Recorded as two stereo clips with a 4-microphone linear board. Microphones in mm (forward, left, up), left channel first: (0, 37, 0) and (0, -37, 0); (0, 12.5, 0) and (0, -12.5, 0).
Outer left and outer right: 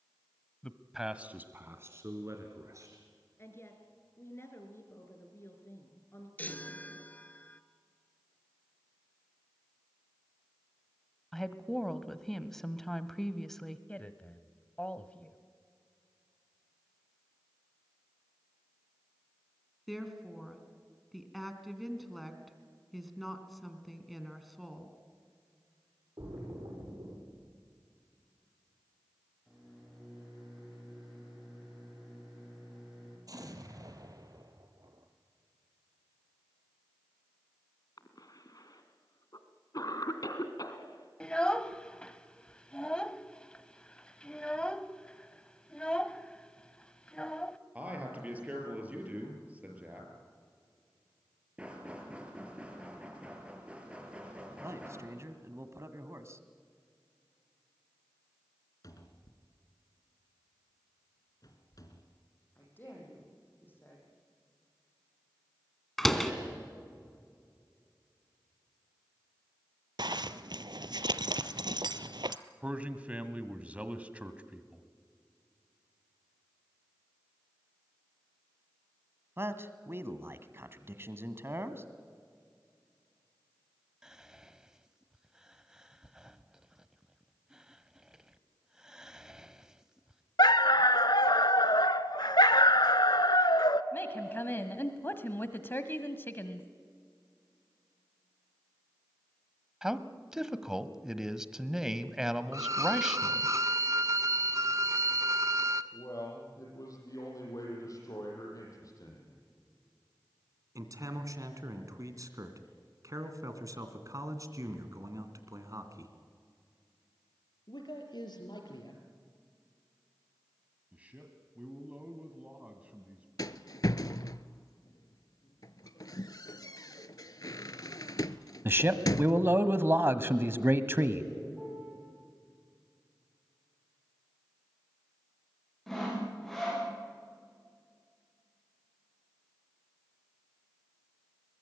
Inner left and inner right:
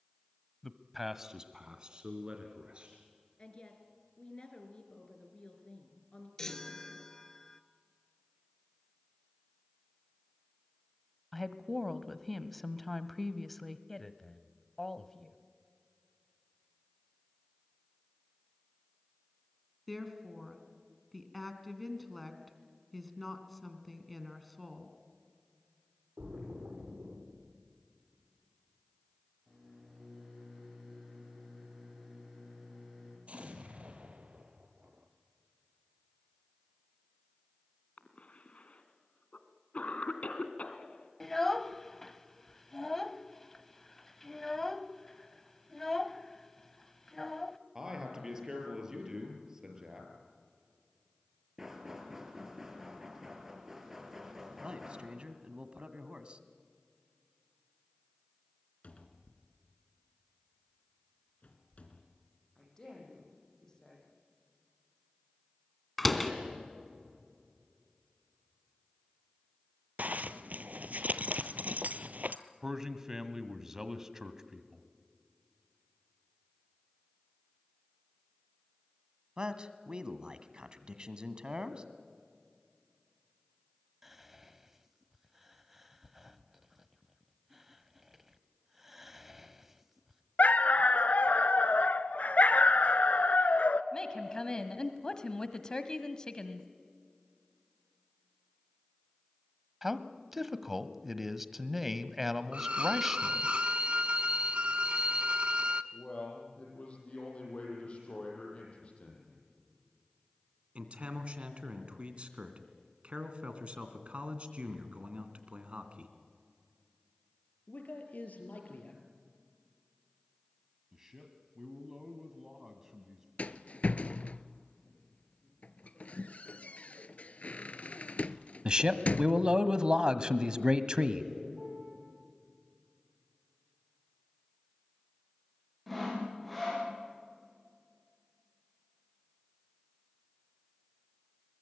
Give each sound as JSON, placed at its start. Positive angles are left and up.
{"t": 0.6, "sound": "a man speaking", "side_deg": 15, "distance_m": 0.9}
{"t": 3.4, "sound": "a woman speaking", "side_deg": 35, "distance_m": 4.5}
{"t": 6.4, "sound": "a chime", "side_deg": 25, "distance_m": 1.3}
{"t": 11.3, "sound": "a woman speaking", "side_deg": 5, "distance_m": 1.0}
{"t": 13.9, "sound": "a woman speaking", "side_deg": 20, "distance_m": 0.9}
{"t": 19.9, "sound": "a woman speaking", "side_deg": 0, "distance_m": 2.5}
{"t": 26.2, "sound": "a splash", "side_deg": -80, "distance_m": 9.5}
{"t": 29.5, "sound": "a microwave", "side_deg": 0, "distance_m": 8.0}
{"t": 33.3, "sound": "an explosion", "side_deg": -55, "distance_m": 2.5}
{"t": 38.0, "sound": "a cough", "side_deg": 55, "distance_m": 1.9}
{"t": 41.2, "sound": "a child speaking", "side_deg": 15, "distance_m": 1.0}
{"t": 47.8, "sound": "a man speaking", "side_deg": -20, "distance_m": 5.5}
{"t": 51.6, "sound": "knocking", "side_deg": -15, "distance_m": 4.0}
{"t": 54.6, "sound": "a man speaking", "side_deg": -40, "distance_m": 1.7}
{"t": 58.8, "sound": "a cupboard door", "side_deg": 55, "distance_m": 3.0}
{"t": 62.5, "sound": "a woman speaking", "side_deg": 25, "distance_m": 9.5}
{"t": 66.0, "sound": "a door slam", "side_deg": 5, "distance_m": 1.9}
{"t": 70.0, "sound": "a zipper", "side_deg": -85, "distance_m": 0.9}
{"t": 72.6, "sound": "a man speaking", "side_deg": -20, "distance_m": 1.6}
{"t": 79.4, "sound": "a man speaking", "side_deg": -35, "distance_m": 1.5}
{"t": 84.0, "sound": "whispering", "side_deg": -10, "distance_m": 0.9}
{"t": 90.4, "sound": "a dog barking", "side_deg": 80, "distance_m": 0.7}
{"t": 93.9, "sound": "a woman speaking", "side_deg": 30, "distance_m": 1.2}
{"t": 99.8, "sound": "a man speaking", "side_deg": -10, "distance_m": 1.1}
{"t": 102.5, "sound": "a violin", "side_deg": -50, "distance_m": 0.7}
{"t": 105.9, "sound": "a man speaking", "side_deg": 50, "distance_m": 8.0}
{"t": 110.8, "sound": "a man speaking", "side_deg": -50, "distance_m": 2.5}
{"t": 117.7, "sound": "a man speaking", "side_deg": 75, "distance_m": 4.5}
{"t": 120.9, "sound": "a man speaking", "side_deg": -20, "distance_m": 1.8}
{"t": 123.4, "sound": "a rattle", "side_deg": 60, "distance_m": 0.7}
{"t": 128.7, "sound": "a man speaking", "side_deg": -35, "distance_m": 1.1}
{"t": 131.5, "sound": "a piano", "side_deg": -10, "distance_m": 8.0}
{"t": 135.9, "sound": "sawing", "side_deg": 5, "distance_m": 9.0}